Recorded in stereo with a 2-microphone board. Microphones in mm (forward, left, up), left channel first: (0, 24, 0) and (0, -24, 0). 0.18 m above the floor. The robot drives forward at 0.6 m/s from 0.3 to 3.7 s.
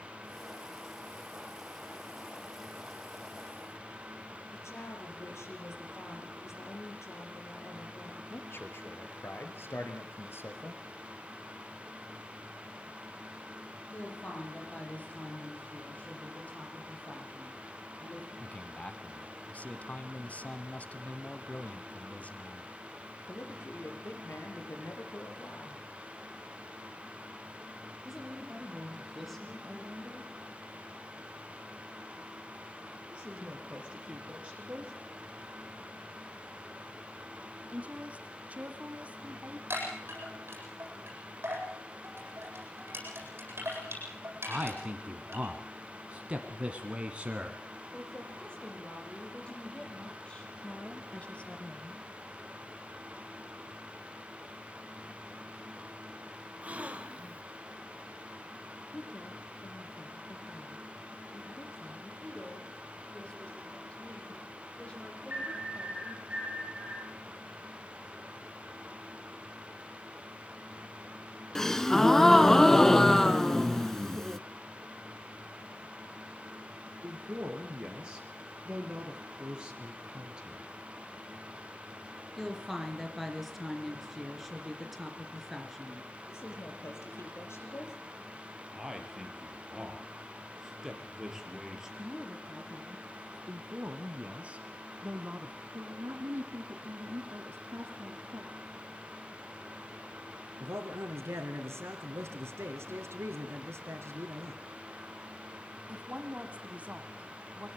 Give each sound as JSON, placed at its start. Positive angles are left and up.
{"t": 4.5, "sound": "a woman speaking", "side_deg": 75, "distance_m": 5.0}
{"t": 8.3, "sound": "a man speaking", "side_deg": 55, "distance_m": 3.0}
{"t": 13.9, "sound": "a woman speaking", "side_deg": 35, "distance_m": 8.5}
{"t": 18.4, "sound": "a man speaking", "side_deg": 35, "distance_m": 1.2}
{"t": 23.3, "sound": "a man speaking", "side_deg": 70, "distance_m": 4.0}
{"t": 28.1, "sound": "a woman speaking", "side_deg": 0, "distance_m": 7.0}
{"t": 33.1, "sound": "a woman speaking", "side_deg": -25, "distance_m": 3.5}
{"t": 37.7, "sound": "a woman speaking", "side_deg": -30, "distance_m": 1.3}
{"t": 39.7, "sound": "a chime", "side_deg": -55, "distance_m": 8.0}
{"t": 44.5, "sound": "a man speaking", "side_deg": -25, "distance_m": 1.5}
{"t": 47.9, "sound": "a woman speaking", "side_deg": 20, "distance_m": 6.0}
{"t": 50.6, "sound": "a woman speaking", "side_deg": 30, "distance_m": 3.5}
{"t": 56.6, "sound": "a gasp", "side_deg": -30, "distance_m": 1.4}
{"t": 58.9, "sound": "a woman speaking", "side_deg": 70, "distance_m": 3.5}
{"t": 62.2, "sound": "a woman speaking", "side_deg": 25, "distance_m": 8.0}
{"t": 65.3, "sound": "an alarm", "side_deg": -40, "distance_m": 6.5}
{"t": 71.5, "sound": "a gasp", "side_deg": 10, "distance_m": 0.7}
{"t": 77.0, "sound": "a man speaking", "side_deg": -20, "distance_m": 4.0}
{"t": 82.4, "sound": "a woman speaking", "side_deg": 0, "distance_m": 3.0}
{"t": 86.3, "sound": "a woman speaking", "side_deg": 65, "distance_m": 5.0}
{"t": 88.7, "sound": "a man speaking", "side_deg": -15, "distance_m": 4.0}
{"t": 92.0, "sound": "a woman speaking", "side_deg": -5, "distance_m": 2.5}
{"t": 93.5, "sound": "a man speaking", "side_deg": -30, "distance_m": 1.4}
{"t": 95.7, "sound": "a woman speaking", "side_deg": -55, "distance_m": 2.5}
{"t": 100.6, "sound": "a man speaking", "side_deg": -65, "distance_m": 2.5}
{"t": 105.9, "sound": "a woman speaking", "side_deg": -30, "distance_m": 1.6}